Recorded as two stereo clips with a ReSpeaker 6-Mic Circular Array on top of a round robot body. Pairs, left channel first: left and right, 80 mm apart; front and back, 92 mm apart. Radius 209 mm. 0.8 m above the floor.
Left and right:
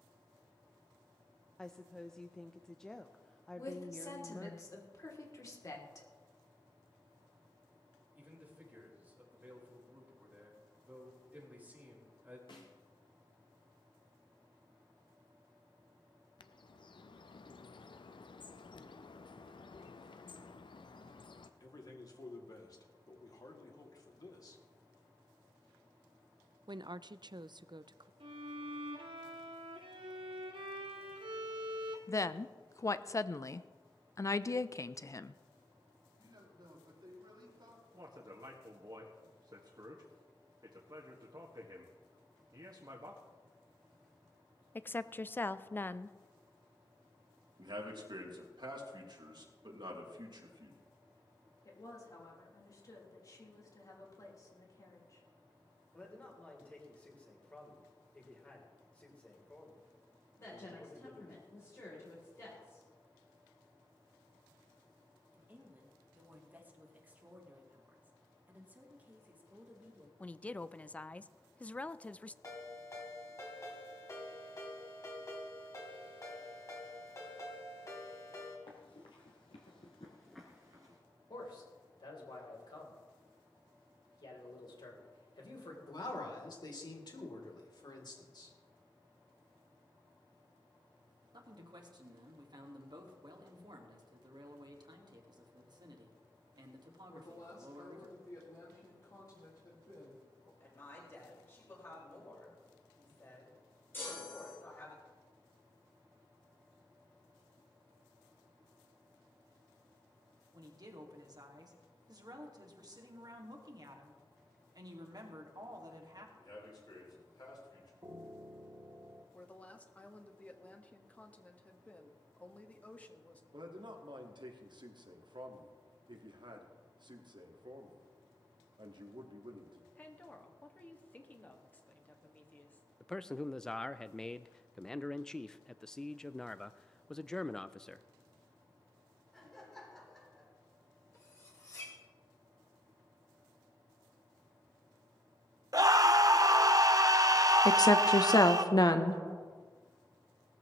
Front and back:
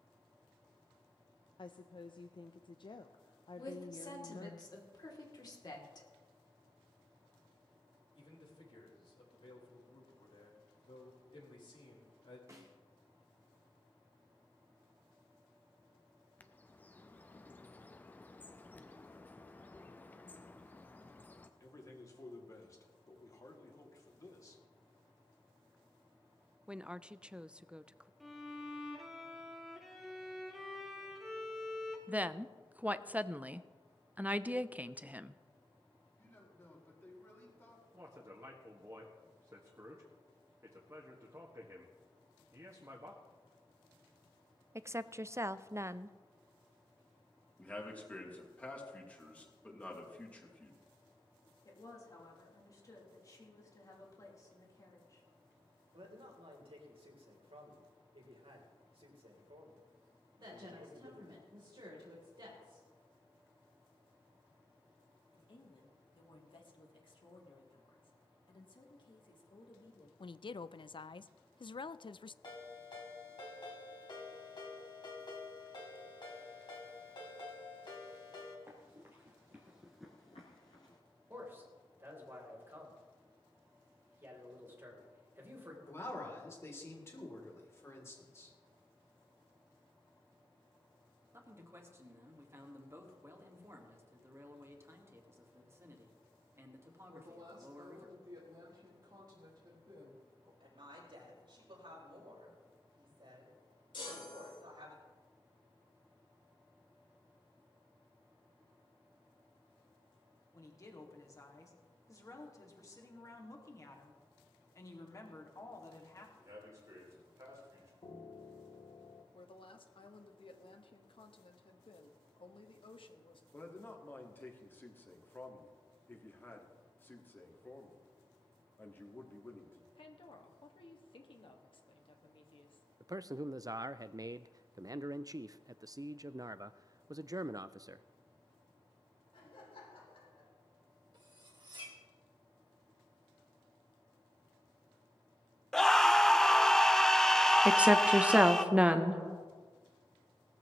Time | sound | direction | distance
1.6 | a woman speaking | 10° left | 0.8 m
3.6 | a woman speaking | 40° left | 3 m
8.2 | a man speaking | 20° right | 4.5 m
12.5 | a snare drum | 120° left | 0.5 m
16.4 | a bird | 70° left | 0.6 m
21.6 | a man speaking | 50° left | 2.5 m
26.7 | a woman speaking | 100° right | 0.6 m
28.2 | a violin | 90° right | 0.7 m
32.1 | a woman speaking | 115° left | 0.7 m
36.2 | a man speaking | 65° right | 4.5 m
37.9 | a man speaking | 125° right | 1.7 m
44.8 | a woman speaking | 140° left | 0.7 m
47.6 | a man speaking | 75° right | 3 m
51.6 | a woman speaking | 50° left | 3.5 m
55.9 | a man speaking | 165° left | 3 m
60.4 | a woman speaking | 140° left | 3.5 m
65.3 | a woman speaking | 25° right | 3 m
70.2 | a woman speaking | 15° left | 0.6 m
72.4 | a ringtone | 40° left | 2.5 m
78.7 | running footsteps | 115° left | 2 m
81.3 | a man speaking | 115° left | 3.5 m
85.9 | a man speaking | 60° left | 3 m
91.3 | a man speaking | 120° right | 2 m
97.1 | a woman speaking | 135° left | 4 m
100.6 | a woman speaking | 150° left | 5.5 m
103.9 | a chime | 25° left | 8 m
110.5 | a woman speaking | 55° right | 2.5 m
116.4 | a man speaking | 125° left | 7.5 m
118.0 | a piano | 40° right | 1.1 m
119.3 | a woman speaking | 20° left | 1.5 m
123.5 | a man speaking | 70° right | 1.8 m
129.9 | a woman speaking | 20° left | 1.9 m
133.0 | a man speaking | 170° left | 0.5 m
139.3 | laughter | 5° left | 8 m
141.1 | cutlery clinking | 140° left | 2.5 m
145.7 | a scream | 85° right | 1.1 m
147.7 | a woman speaking | 105° left | 1.0 m